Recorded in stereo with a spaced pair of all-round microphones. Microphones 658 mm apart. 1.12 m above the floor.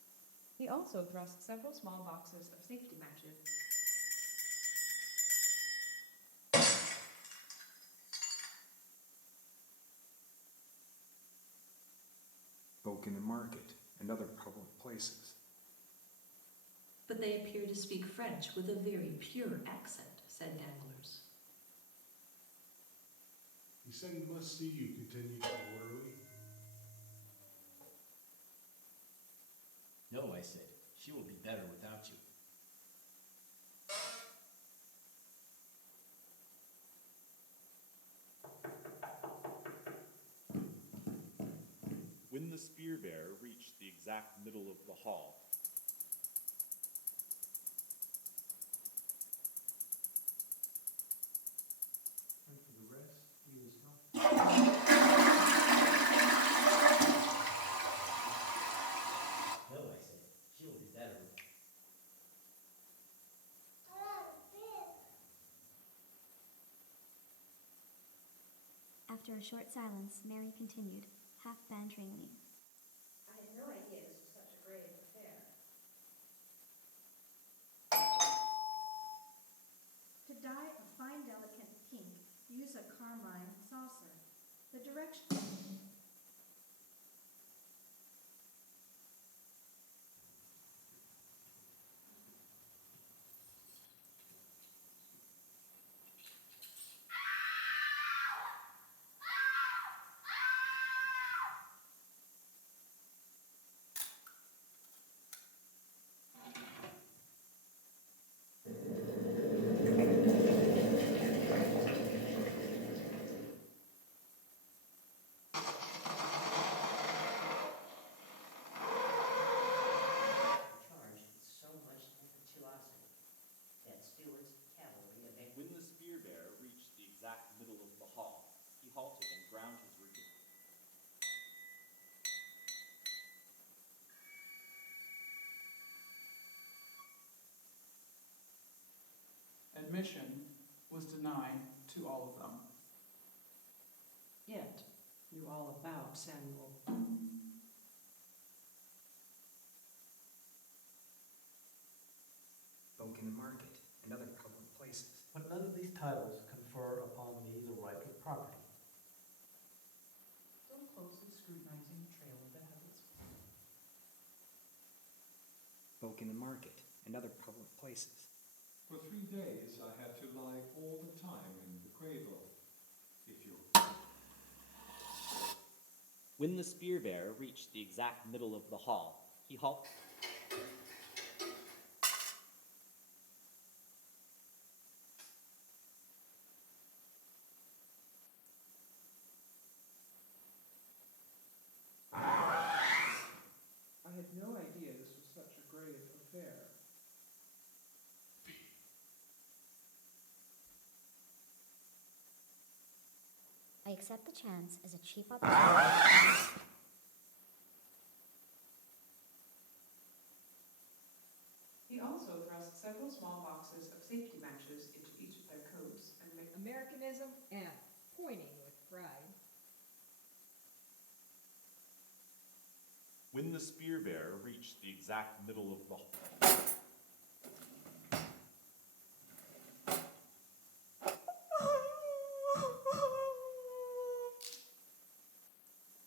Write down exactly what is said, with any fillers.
He also thrust several small boxes of safety matches. Spoke in the market and other public places. But they appear to speak French with a very pure accent, said Danglars. He said he must see you, continued orderly. No, I said, she will be better without you. When the spear-bearer reached the exact middle of the hall, and for the rest, he was not. No, I said, she will be better. After a short silence, Mary continued, half banteringly. I had no idea this was such a grave affair. To dye a fine, delicate pink, use a carmine saucer. The direction... halted and ground his reed. Admission was denied to all of them. Yet, knew all about Samuel. Spoke in the market and other public places. But none of these titles confer upon me the right of property. So closely scrutinizing the trail of the habits. Spoke in the market and other public places. For three days I had to lie all the time in the cradle. If you... When the spear-bearer reached the exact middle of the hall, he halted. I had no idea this was such a grave affair. I accept the chance as a cheap opportunity. He also thrust several small boxes of safety matches into each of their coats and made Americanism and pointing with pride. When the spear-bearer reached the exact middle of the hall,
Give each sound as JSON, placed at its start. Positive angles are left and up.
{"t": 0.6, "sound": "a woman speaking", "side_deg": -50, "distance_m": 0.7}
{"t": 3.5, "sound": "a bell", "side_deg": 40, "distance_m": 6.0}
{"t": 6.5, "sound": "breaking glass", "side_deg": 75, "distance_m": 3.0}
{"t": 12.8, "sound": "a man speaking", "side_deg": 5, "distance_m": 1.3}
{"t": 17.1, "sound": "a woman speaking", "side_deg": -25, "distance_m": 2.5}
{"t": 23.8, "sound": "a man speaking", "side_deg": 25, "distance_m": 4.0}
{"t": 25.4, "sound": "a bell", "side_deg": -40, "distance_m": 3.0}
{"t": 30.1, "sound": "a man speaking", "side_deg": -35, "distance_m": 1.4}
{"t": 33.9, "sound": "a cupboard door", "side_deg": 70, "distance_m": 5.0}
{"t": 38.4, "sound": "knocking", "side_deg": 80, "distance_m": 1.9}
{"t": 40.5, "sound": "tapping", "side_deg": 55, "distance_m": 4.0}
{"t": 42.3, "sound": "a man speaking", "side_deg": -15, "distance_m": 0.9}
{"t": 45.5, "sound": "ticking", "side_deg": 70, "distance_m": 1.4}
{"t": 52.5, "sound": "a man speaking", "side_deg": 35, "distance_m": 3.5}
{"t": 54.1, "sound": "a toilet flushing", "side_deg": -35, "distance_m": 1.2}
{"t": 59.7, "sound": "a man speaking", "side_deg": 75, "distance_m": 5.0}
{"t": 61.4, "sound": "a finger snap", "side_deg": 70, "distance_m": 1.6}
{"t": 63.8, "sound": "a child speaking", "side_deg": 55, "distance_m": 8.0}
{"t": 69.1, "sound": "a woman speaking", "side_deg": 30, "distance_m": 0.6}
{"t": 73.3, "sound": "a woman speaking", "side_deg": 70, "distance_m": 5.0}
{"t": 77.9, "sound": "a doorbell", "side_deg": -65, "distance_m": 1.7}
{"t": 80.3, "sound": "a woman speaking", "side_deg": -20, "distance_m": 2.0}
{"t": 85.3, "sound": "a snare drum", "side_deg": 5, "distance_m": 5.5}
{"t": 90.2, "sound": "keys jangling", "side_deg": 30, "distance_m": 5.5}
{"t": 97.1, "sound": "a scream", "side_deg": 30, "distance_m": 4.5}
{"t": 104.0, "sound": "a camera shutter", "side_deg": 60, "distance_m": 2.5}
{"t": 106.3, "sound": "a drawer", "side_deg": -75, "distance_m": 1.6}
{"t": 108.7, "sound": "boiling", "side_deg": 65, "distance_m": 4.5}
{"t": 115.5, "sound": "sawing", "side_deg": 30, "distance_m": 1.4}
{"t": 120.7, "sound": "a man speaking", "side_deg": 85, "distance_m": 8.0}
{"t": 125.5, "sound": "a man speaking", "side_deg": -10, "distance_m": 2.5}
{"t": 129.2, "sound": "a clink", "side_deg": -25, "distance_m": 2.0}
{"t": 134.1, "sound": "a flute", "side_deg": -50, "distance_m": 2.5}
{"t": 139.7, "sound": "a woman speaking", "side_deg": 65, "distance_m": 3.0}
{"t": 144.5, "sound": "a woman speaking", "side_deg": 0, "distance_m": 2.5}
{"t": 146.9, "sound": "a snare drum", "side_deg": 55, "distance_m": 6.5}
{"t": 153.0, "sound": "a man speaking", "side_deg": -80, "distance_m": 2.5}
{"t": 155.3, "sound": "a man speaking", "side_deg": 45, "distance_m": 3.5}
{"t": 160.7, "sound": "a woman speaking", "side_deg": 90, "distance_m": 5.0}
{"t": 163.1, "sound": "an explosion", "side_deg": 60, "distance_m": 3.5}
{"t": 166.0, "sound": "a man speaking", "side_deg": 10, "distance_m": 0.9}
{"t": 168.9, "sound": "a man speaking", "side_deg": 15, "distance_m": 6.0}
{"t": 173.7, "sound": "a thud", "side_deg": -40, "distance_m": 0.6}
{"t": 176.4, "sound": "a man speaking", "side_deg": 10, "distance_m": 0.6}
{"t": 179.8, "sound": "ticking", "side_deg": -15, "distance_m": 4.0}
{"t": 182.0, "sound": "dishes clattering", "side_deg": -40, "distance_m": 0.8}
{"t": 185.2, "sound": "a dropped coin", "side_deg": 40, "distance_m": 7.0}
{"t": 192.1, "sound": "a zipper", "side_deg": 50, "distance_m": 4.0}
{"t": 194.0, "sound": "a woman speaking", "side_deg": -10, "distance_m": 2.0}
{"t": 198.4, "sound": "whispering", "side_deg": 35, "distance_m": 1.2}
{"t": 200.7, "sound": "a whoosh", "side_deg": -20, "distance_m": 1.3}
{"t": 203.8, "sound": "a woman speaking", "side_deg": -60, "distance_m": 0.7}
{"t": 205.4, "sound": "a zipper", "side_deg": -55, "distance_m": 0.8}
{"t": 211.9, "sound": "a woman speaking", "side_deg": 80, "distance_m": 8.0}
{"t": 216.5, "sound": "a woman speaking", "side_deg": -15, "distance_m": 1.0}
{"t": 223.3, "sound": "a man speaking", "side_deg": 45, "distance_m": 1.2}
{"t": 226.1, "sound": "cutlery clinking", "side_deg": -60, "distance_m": 0.5}
{"t": 231.3, "sound": "crying", "side_deg": 5, "distance_m": 1.0}
{"t": 234.4, "sound": "a crack", "side_deg": 50, "distance_m": 3.5}